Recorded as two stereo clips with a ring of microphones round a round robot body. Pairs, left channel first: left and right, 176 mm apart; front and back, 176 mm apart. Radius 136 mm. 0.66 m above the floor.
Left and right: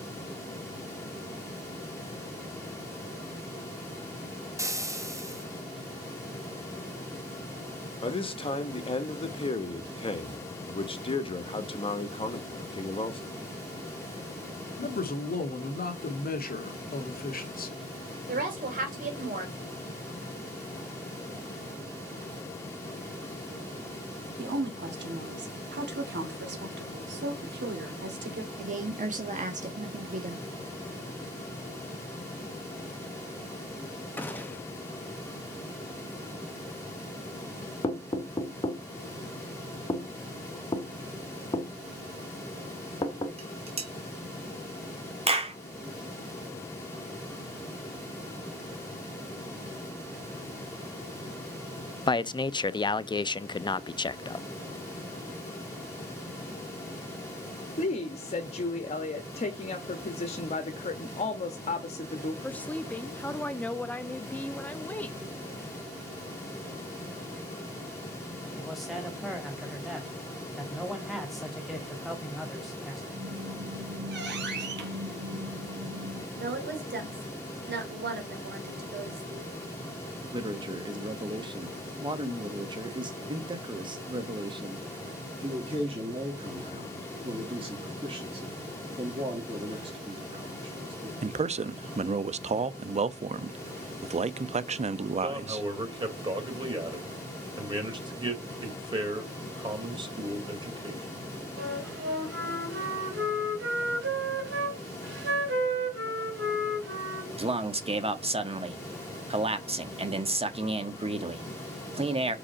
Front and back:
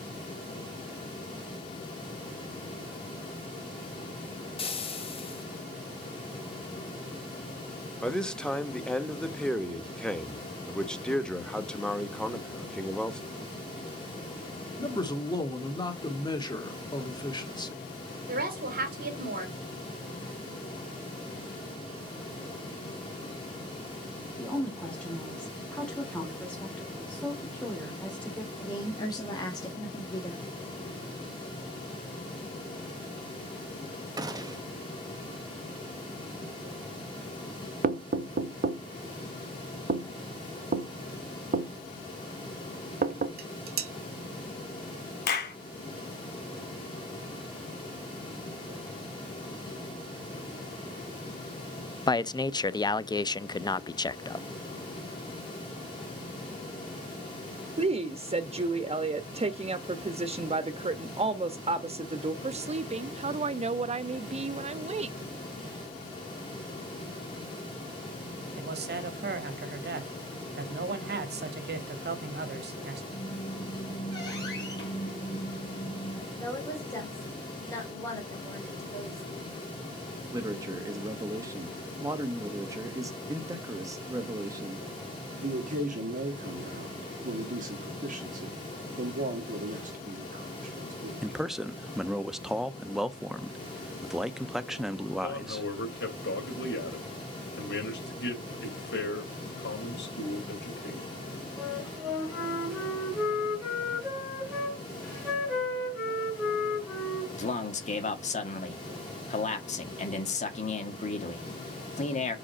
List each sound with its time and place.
4.6 s frying: 25° right, 1.1 m
8.0 s a man speaking: 80° left, 1.2 m
14.8 s a man speaking: 65° left, 1.9 m
18.3 s a woman speaking: 135° right, 2.5 m
24.4 s a woman speaking: 85° right, 2.5 m
28.6 s a woman speaking: 60° right, 1.2 m
34.2 s a gunshot: 150° left, 0.7 m
37.8 s knocking: 155° left, 1.2 m
43.4 s dishes clattering: 150° right, 1.1 m
45.3 s a clap: 35° right, 1.5 m
52.1 s a man speaking: 45° left, 0.6 m
57.8 s a woman speaking: 135° left, 0.9 m
62.4 s a woman speaking: 165° left, 0.5 m
68.6 s a man speaking: straight behind, 1.5 m
73.1 s a squeak: 75° right, 2 m
76.3 s a woman speaking: 75° right, 2.5 m
80.3 s a man speaking: 125° right, 1.0 m
85.4 s a man speaking: 145° right, 1.9 m
91.2 s a man speaking: 90° right, 0.6 m
95.2 s a man speaking: 25° right, 2.5 m
101.6 s a flute: 95° right, 3.5 m
107.4 s a man speaking: 40° right, 1.5 m